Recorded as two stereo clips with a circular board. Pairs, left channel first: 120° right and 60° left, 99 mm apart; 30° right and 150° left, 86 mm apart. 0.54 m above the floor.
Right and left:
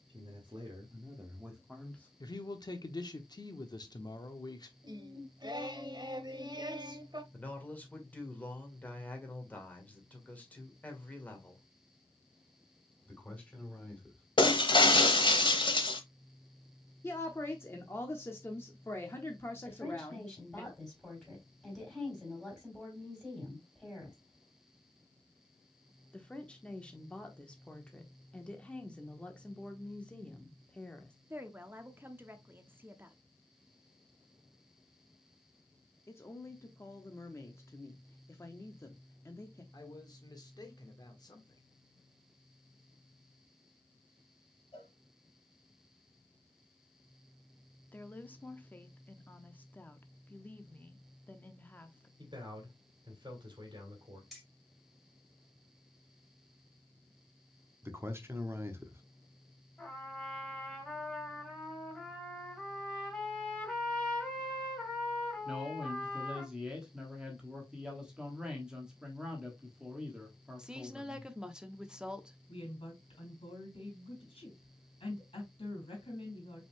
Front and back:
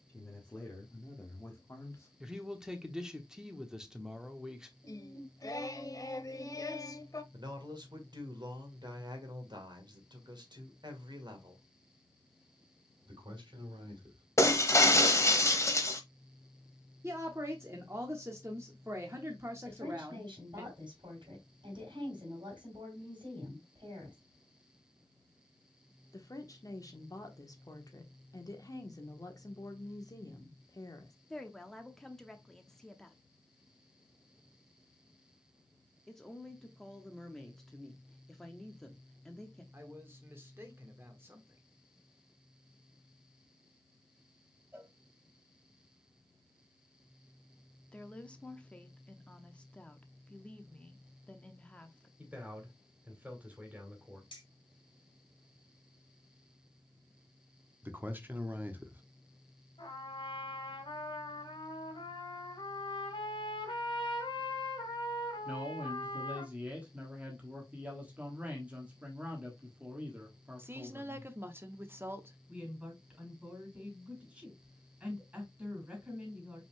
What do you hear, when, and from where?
0.1 s a man speaking: 45° left, 1.6 m; by 2.1 s 60° right, 1.1 m
2.2 s a man speaking: 130° right, 0.9 m
4.8 s singing: 15° left, 0.6 m
7.3 s a man speaking: 165° left, 1.6 m
13.1 s a man speaking: 165° left, 2.5 m
14.4 s breaking glass: 85° right, 1.0 m
17.0 s a woman speaking: 175° right, 0.8 m
19.6 s a woman speaking: 160° left, 3 m
26.1 s a woman speaking: 45° right, 1.1 m
31.3 s a woman speaking: 45° left, 0.7 m
36.1 s a woman speaking: 105° right, 0.7 m
39.7 s a man speaking: 155° right, 1.2 m
44.7 s a cowbell: 145° right, 1.8 m
47.9 s a woman speaking: 80° right, 0.6 m
52.2 s a man speaking: 80° left, 2 m
54.3 s keys jangling: 30° right, 1.7 m
57.8 s a man speaking: 100° left, 0.8 m
59.8 s a trumpet: 40° right, 1.7 m
65.5 s a man speaking: 120° left, 1.2 m
70.6 s a woman speaking: 130° left, 0.6 m
72.5 s a woman speaking: 135° right, 3 m